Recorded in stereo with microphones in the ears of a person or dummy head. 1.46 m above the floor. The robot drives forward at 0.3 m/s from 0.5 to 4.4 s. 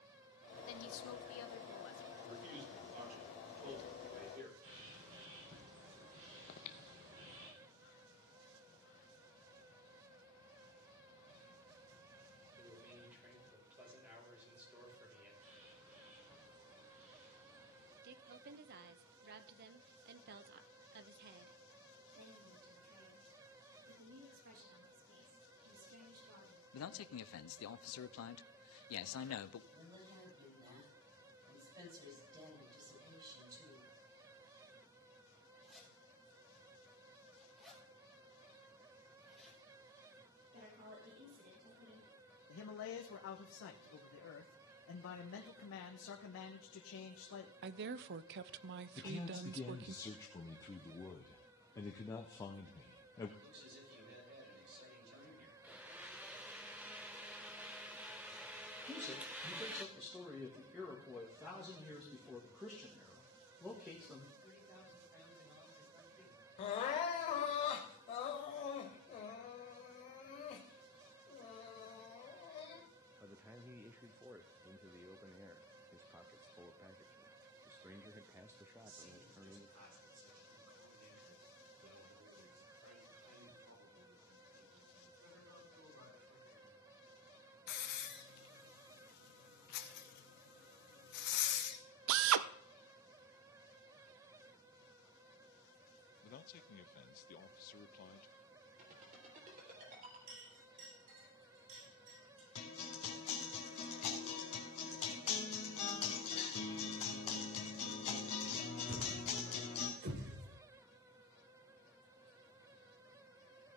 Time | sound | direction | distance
0.7 | a woman speaking | 75° left (ahead or behind) | 1.0 m
2.2 | a man speaking | 40° right (ahead or behind) | 5 m
4.6 | a bird | 40° right (ahead or behind) | 8 m
6.5 | breathing | 45° left (ahead or behind) | 0.9 m
12.6 | a man speaking | 10° right (ahead or behind) | 5 m
15.4 | a bird | 40° right (ahead or behind) | 7 m
18.0 | a woman speaking | 55° right (ahead or behind) | 0.7 m
22.1 | a woman speaking | 75° right (ahead or behind) | 4.5 m
26.7 | a man speaking | 75° left (ahead or behind) | 0.7 m
29.7 | a woman speaking | 20° right (ahead or behind) | 7.5 m
35.6 | a zipper | centre (ahead or behind) | 5.5 m
40.5 | a woman speaking | 50° right (ahead or behind) | 4 m
42.5 | a man speaking | 65° left (ahead or behind) | 1.0 m
47.6 | a woman speaking | 60° right (ahead or behind) | 0.5 m
49.0 | a man speaking | 15° left (ahead or behind) | 0.8 m
53.4 | a man speaking | 55° right (ahead or behind) | 6 m
55.6 | a blender | 10° right (ahead or behind) | 0.6 m
58.9 | a man speaking | centre (ahead or behind) | 2 m
64.4 | a man speaking | 10° right (ahead or behind) | 4.5 m
66.6 | crying | 30° left (ahead or behind) | 1.4 m
73.2 | a man speaking | 10° right (ahead or behind) | 0.6 m
78.8 | a man speaking | 85° right | 4 m
85.2 | a man speaking | 80° right | 9 m
87.7 | a hiss | 50° left (ahead or behind) | 1.1 m
92.1 | a drill | 75° right (ahead or behind) | 0.5 m
96.2 | a man speaking | 50° left (ahead or behind) | 0.6 m
98.8 | a ringtone | 40° right (ahead or behind) | 4 m
100.3 | a clink | 85° right | 7 m
102.5 | a guitar | 35° left (ahead or behind) | 2.5 m
108.9 | a thud | 50° right (ahead or behind) | 1.7 m